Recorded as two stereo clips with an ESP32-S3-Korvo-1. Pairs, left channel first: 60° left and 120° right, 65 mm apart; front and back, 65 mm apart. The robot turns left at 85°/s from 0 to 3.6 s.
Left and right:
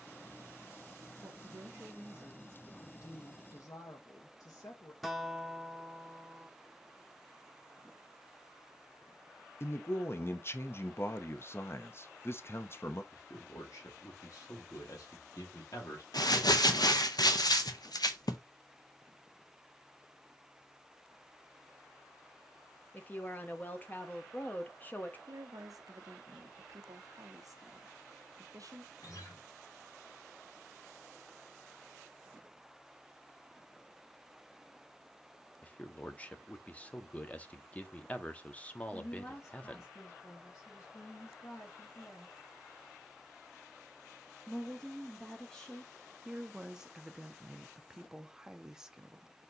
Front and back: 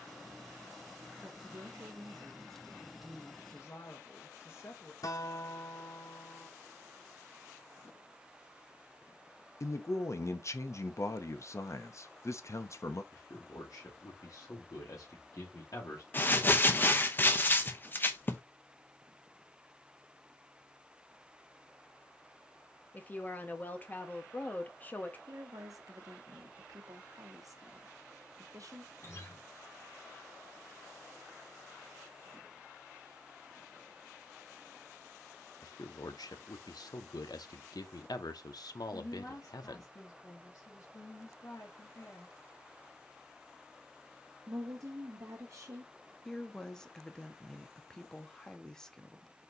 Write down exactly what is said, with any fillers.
For political reasons, it was deemed desirable to separate. In the growing and changing body of science, this counts for much. Your lordship would be so good as to give me Evers. If you are on a well-traveled road, show it. There was evidently the people highly skilled, efficient. If your lordship would be so good as to give me ever so small a bit of heaven. Moldy and bad of shape. Here was evidently a people highly skilled,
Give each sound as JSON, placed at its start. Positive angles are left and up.
{"t": 1.2, "sound": "a woman speaking", "azimuth_deg": -115, "distance_m": 1.0}
{"t": 5.0, "sound": "a guitar", "azimuth_deg": -30, "distance_m": 0.6}
{"t": 9.6, "sound": "a man speaking", "azimuth_deg": 20, "distance_m": 0.6}
{"t": 13.1, "sound": "a man speaking", "azimuth_deg": 30, "distance_m": 1.6}
{"t": 16.1, "sound": "crumpling", "azimuth_deg": 55, "distance_m": 0.6}
{"t": 22.9, "sound": "a woman speaking", "azimuth_deg": 30, "distance_m": 0.8}
{"t": 25.3, "sound": "a woman speaking", "azimuth_deg": -150, "distance_m": 0.9}
{"t": 29.0, "sound": "a guitar", "azimuth_deg": 35, "distance_m": 1.3}
{"t": 35.6, "sound": "a man speaking", "azimuth_deg": -10, "distance_m": 0.6}
{"t": 38.9, "sound": "a woman speaking", "azimuth_deg": 25, "distance_m": 1.4}
{"t": 44.5, "sound": "a woman speaking", "azimuth_deg": 140, "distance_m": 1.1}
{"t": 46.2, "sound": "a woman speaking", "azimuth_deg": -55, "distance_m": 0.6}